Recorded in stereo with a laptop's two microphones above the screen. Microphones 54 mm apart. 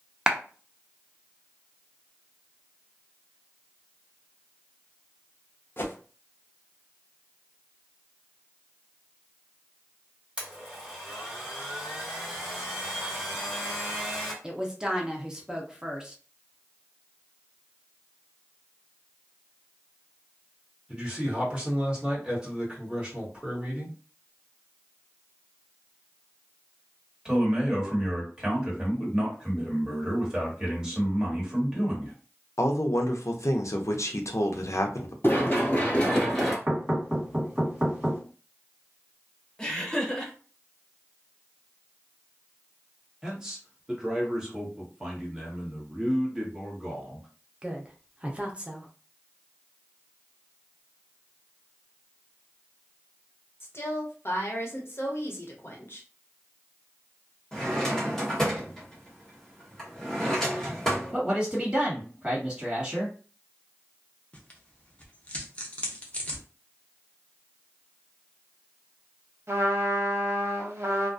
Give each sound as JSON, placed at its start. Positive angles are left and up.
{"t": 0.3, "sound": "a clap", "side_deg": -10, "distance_m": 0.5}
{"t": 5.8, "sound": "a whoosh", "side_deg": 45, "distance_m": 0.6}
{"t": 10.4, "sound": "a blender", "side_deg": -20, "distance_m": 1.6}
{"t": 14.4, "sound": "a woman speaking", "side_deg": -15, "distance_m": 0.6}
{"t": 20.9, "sound": "a man speaking", "side_deg": -15, "distance_m": 1.5}
{"t": 27.2, "sound": "a man speaking", "side_deg": -15, "distance_m": 1.7}
{"t": 32.6, "sound": "a man speaking", "side_deg": 65, "distance_m": 0.6}
{"t": 35.2, "sound": "running footsteps", "side_deg": 40, "distance_m": 1.6}
{"t": 36.7, "sound": "knocking", "side_deg": -10, "distance_m": 1.8}
{"t": 39.6, "sound": "laughter", "side_deg": 10, "distance_m": 0.7}
{"t": 43.2, "sound": "a man speaking", "side_deg": -10, "distance_m": 1.3}
{"t": 47.6, "sound": "a woman speaking", "side_deg": -25, "distance_m": 0.6}
{"t": 53.6, "sound": "a woman speaking", "side_deg": 50, "distance_m": 1.0}
{"t": 57.5, "sound": "a drawer", "side_deg": 10, "distance_m": 1.2}
{"t": 61.1, "sound": "a man speaking", "side_deg": -10, "distance_m": 1.8}
{"t": 64.3, "sound": "tearing paper", "side_deg": 25, "distance_m": 0.7}
{"t": 69.5, "sound": "a trumpet", "side_deg": -55, "distance_m": 0.6}